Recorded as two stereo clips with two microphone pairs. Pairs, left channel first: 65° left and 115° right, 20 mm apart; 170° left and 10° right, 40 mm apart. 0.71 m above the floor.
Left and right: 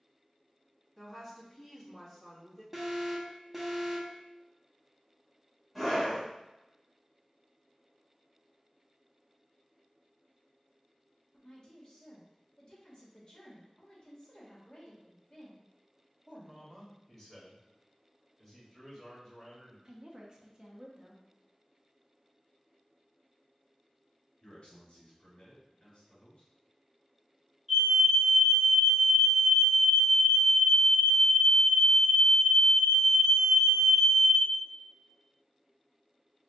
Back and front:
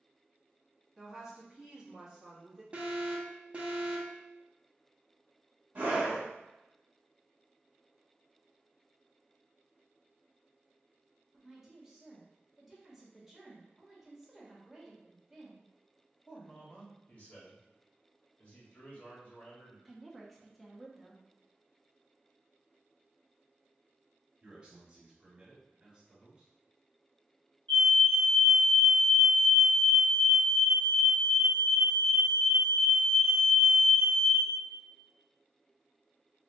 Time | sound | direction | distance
1.0 | a woman speaking | 30° left | 1.1 m
2.7 | an alarm | 40° right | 0.7 m
5.8 | a scream | 15° right | 1.5 m
11.3 | a woman speaking | 65° left | 1.1 m
16.3 | a man speaking | 155° left | 1.4 m
19.9 | a woman speaking | 95° right | 0.6 m
24.4 | a man speaking | 60° left | 1.5 m
27.7 | a fire alarm | 165° left | 1.8 m